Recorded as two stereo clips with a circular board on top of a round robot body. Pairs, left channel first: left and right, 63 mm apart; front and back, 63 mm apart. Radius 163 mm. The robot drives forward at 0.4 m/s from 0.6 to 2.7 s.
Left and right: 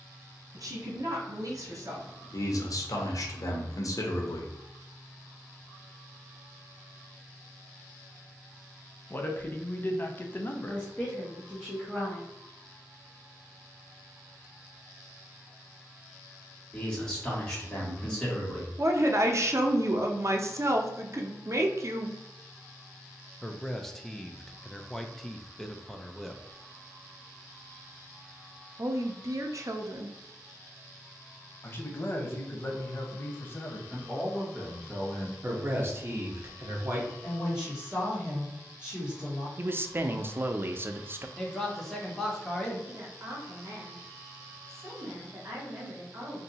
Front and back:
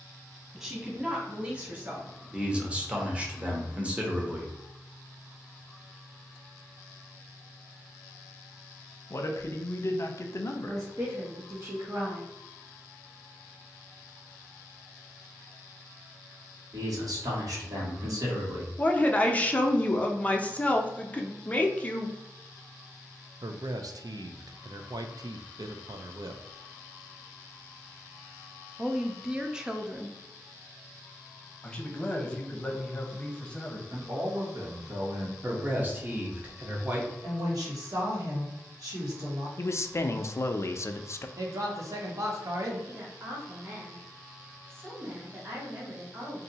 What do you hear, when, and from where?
0.5 s a woman speaking: 100° right, 1.6 m; by 2.1 s 120° right, 1.8 m
2.3 s a man speaking: 100° left, 1.0 m; by 4.5 s 110° left, 1.1 m
9.1 s a man speaking: 35° left, 0.7 m
10.7 s a woman speaking: 170° right, 1.3 m
16.7 s a man speaking: 170° left, 1.7 m
18.8 s a woman speaking: 65° right, 0.7 m
23.4 s a man speaking: 175° left, 0.5 m
28.8 s a woman speaking: 100° right, 0.7 m
31.6 s a man speaking: 65° left, 1.0 m
33.9 s a man speaking: straight behind, 1.4 m
35.4 s a man speaking: 125° right, 1.1 m
37.2 s a woman speaking: 170° right, 1.7 m
39.6 s a man speaking: 35° right, 0.5 m
41.4 s a man speaking: 175° left, 1.2 m
42.9 s a woman speaking: 130° right, 1.8 m